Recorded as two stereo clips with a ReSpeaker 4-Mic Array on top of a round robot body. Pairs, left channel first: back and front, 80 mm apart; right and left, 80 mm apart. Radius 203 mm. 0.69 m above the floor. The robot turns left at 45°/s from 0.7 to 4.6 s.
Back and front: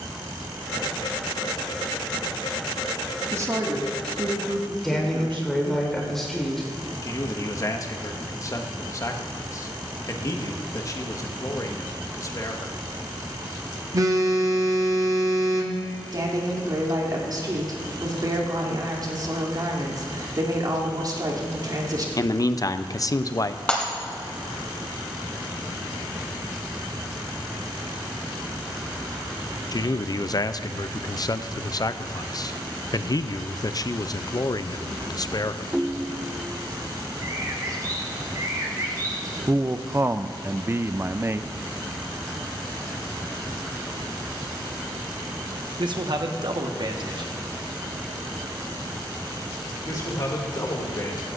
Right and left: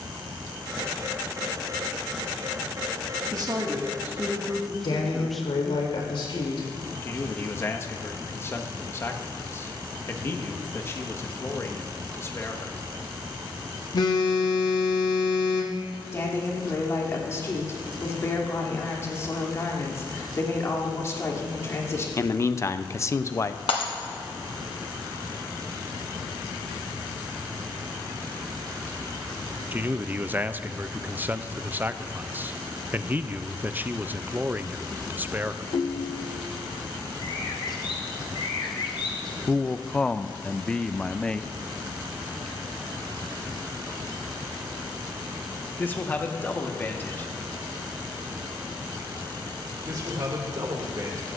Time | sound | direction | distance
3.3 | a woman speaking | 55° left | 2.0 m
4.8 | a woman speaking | 95° right | 4 m
7.0 | a man speaking | 140° right | 1.5 m
13.9 | a phone buzzing | 50° right | 0.8 m
16.1 | a woman speaking | 35° right | 2.5 m
22.2 | a man speaking | 140° right | 0.8 m
23.7 | breaking glass | 100° right | 1.6 m
29.7 | a man speaking | 155° left | 0.7 m
35.7 | a ringtone | 80° right | 0.7 m
37.2 | a bird | 55° right | 0.6 m
39.5 | a man speaking | 20° right | 0.7 m
45.8 | a man speaking | 25° right | 1.4 m
49.9 | a man speaking | 135° left | 2.5 m